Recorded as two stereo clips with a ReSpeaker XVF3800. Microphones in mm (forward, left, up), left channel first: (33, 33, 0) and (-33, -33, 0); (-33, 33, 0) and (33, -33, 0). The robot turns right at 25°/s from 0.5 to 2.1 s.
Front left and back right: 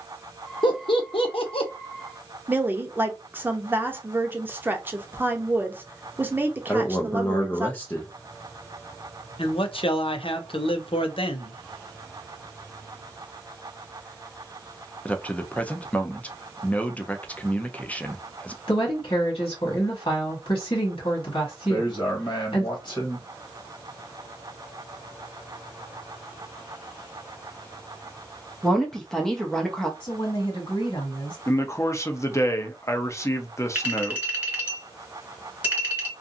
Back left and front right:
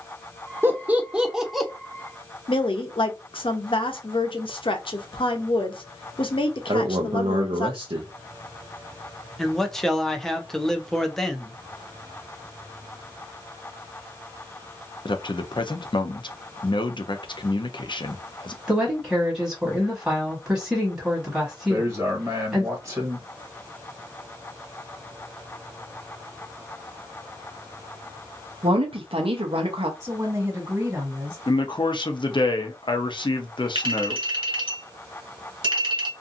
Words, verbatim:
Millie, like some vast virgin stretch of pine woods, was made to catch the mother of arrested. And what shall I have to live for then? But up to the present moment, no direct communication. The wedding carriages were in the file, proceeding toward the Bastille. There's our man, and Watson. Won't it be funny to run across so when they had agreed on this? In the course of the day, I received this note.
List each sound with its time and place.
0.6 s laughter: 20° left, 0.8 m; by 1.7 s 50° left, 0.8 m
2.5 s a woman speaking: 160° left, 0.7 m
6.7 s a man speaking: 20° right, 0.6 m
9.4 s a man speaking: 50° left, 0.6 m
15.1 s a man speaking: 120° left, 0.5 m
18.7 s a woman speaking: 30° left, 1.3 m
21.7 s a man speaking: 10° left, 1.5 m
28.6 s a woman speaking: 40° right, 0.6 m
30.0 s a woman speaking: 10° left, 1.6 m
31.5 s a man speaking: 105° left, 0.6 m
33.8 s a clink: 65° right, 1.3 m